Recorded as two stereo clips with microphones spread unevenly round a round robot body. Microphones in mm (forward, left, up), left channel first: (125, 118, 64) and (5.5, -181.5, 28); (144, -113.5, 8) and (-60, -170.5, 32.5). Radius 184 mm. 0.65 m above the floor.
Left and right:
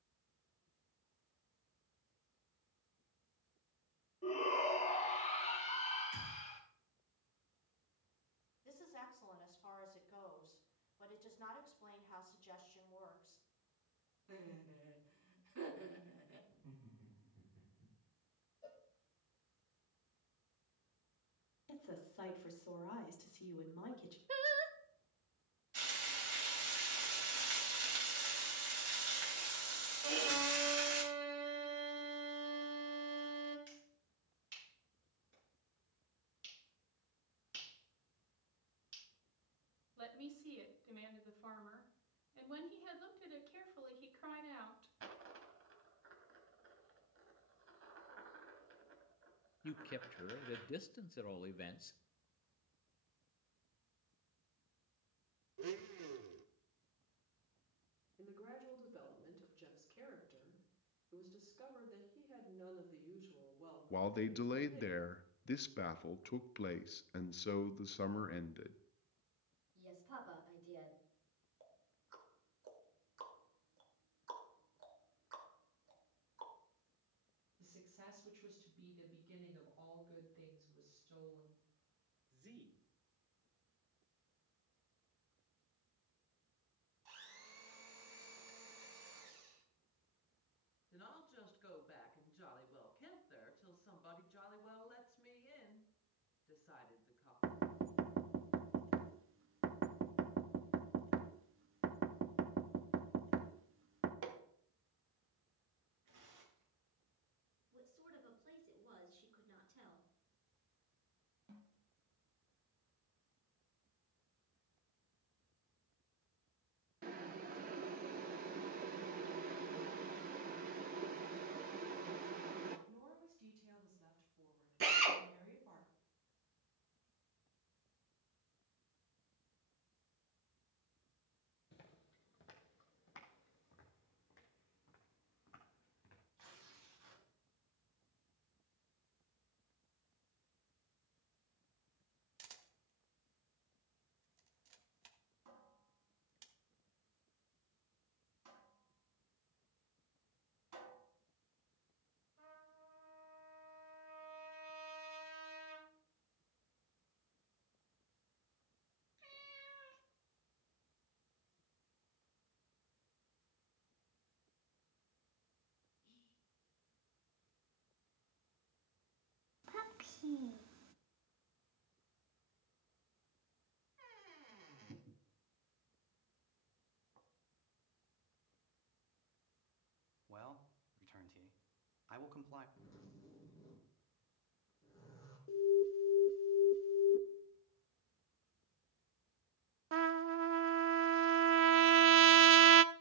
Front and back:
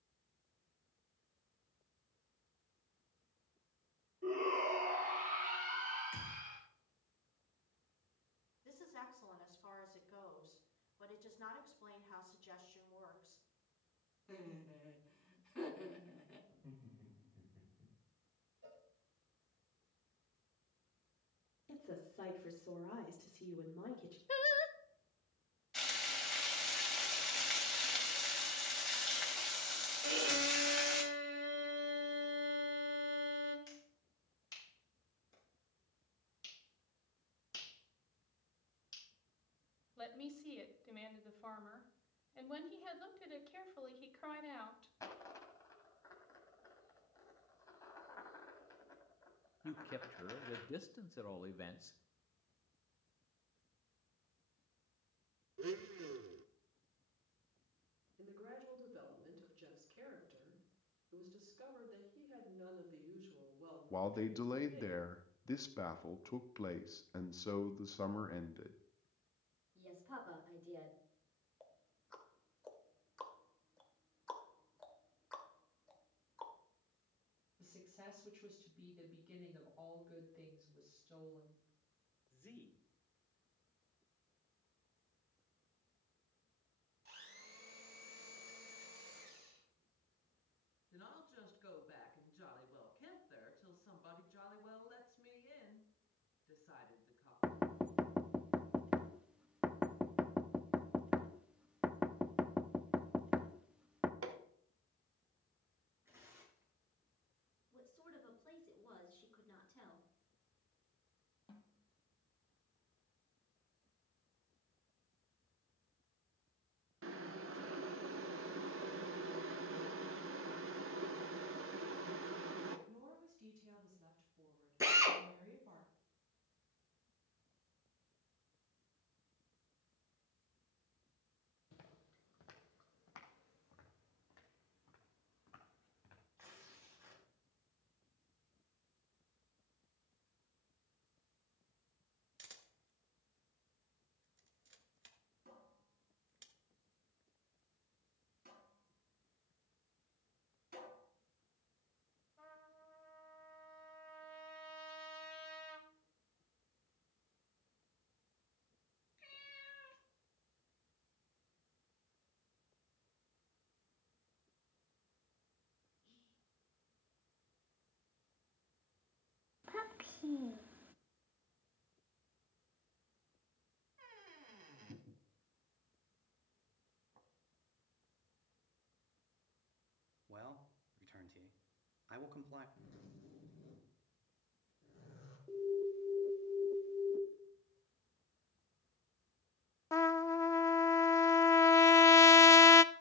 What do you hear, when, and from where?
4.2 s a shout: 140° left, 1.4 m
6.1 s a gunshot: 80° right, 6.5 m
8.7 s a woman speaking: straight ahead, 4.5 m
14.3 s laughter: 70° right, 7 m
16.5 s laughter: 90° right, 4 m
18.6 s a cowbell: 150° left, 1.0 m
21.7 s a woman speaking: 65° left, 1.7 m
24.3 s singing: 45° right, 0.8 m
25.7 s frying: 70° right, 4 m
30.0 s a violin: 135° right, 1.7 m
33.7 s a finger snap: 55° right, 6.5 m
40.0 s a woman speaking: 70° right, 3 m
45.0 s a dropped coin: 60° right, 2.0 m
49.6 s a man speaking: 40° left, 0.5 m
55.6 s a blender: 145° right, 0.6 m
58.2 s a woman speaking: 170° left, 2.5 m
63.9 s a man speaking: 45° left, 0.5 m
69.8 s a woman speaking: 85° right, 7.5 m
71.6 s ticking: 70° right, 2.5 m
77.6 s a woman speaking: 80° right, 4.5 m
82.3 s a man speaking: 60° right, 2.5 m
87.0 s a blender: 125° right, 3.5 m
90.9 s a woman speaking: 15° left, 4.5 m
97.4 s knocking: 75° right, 0.8 m
104.2 s hammering: 160° right, 1.2 m
106.0 s tearing paper: 85° right, 5.5 m
107.7 s a woman speaking: 65° right, 7.5 m
111.5 s a snare drum: 55° right, 3.5 m
117.0 s boiling: 170° right, 0.8 m
122.9 s a woman speaking: 110° right, 5 m
124.8 s a drill: 90° right, 3.5 m
131.7 s footsteps: 15° left, 1.4 m; by 136.2 s 20° left, 3.5 m
136.4 s tearing paper: 85° right, 5.5 m
142.4 s a camera shutter: 130° right, 1.2 m
145.4 s a cupboard door: 120° right, 6 m
152.4 s a trumpet: 70° right, 4 m
159.2 s a cat meowing: 30° right, 2.5 m
166.0 s whispering: 30° left, 1.6 m
169.6 s a child speaking: 80° right, 0.8 m
174.0 s a squeak: 175° right, 0.6 m
180.3 s a man speaking: 130° right, 1.0 m
182.8 s a zipper: 10° right, 4 m
185.5 s an alarm: 95° left, 0.6 m
189.9 s a trumpet: 60° right, 0.5 m